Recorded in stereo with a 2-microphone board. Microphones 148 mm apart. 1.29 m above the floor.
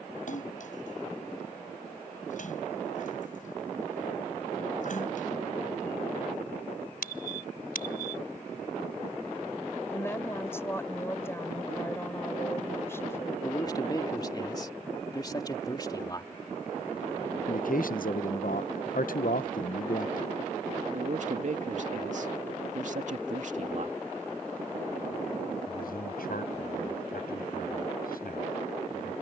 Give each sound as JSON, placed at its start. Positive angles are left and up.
{"t": 0.3, "sound": "a splash", "side_deg": 60}
{"t": 7.0, "sound": "a squeak", "side_deg": 80}
{"t": 9.9, "sound": "a woman speaking", "side_deg": 15}
{"t": 13.4, "sound": "a man speaking", "side_deg": 25}
{"t": 17.5, "sound": "a man speaking", "side_deg": 70}
{"t": 20.9, "sound": "a man speaking", "side_deg": -55}
{"t": 25.7, "sound": "a man speaking", "side_deg": 80}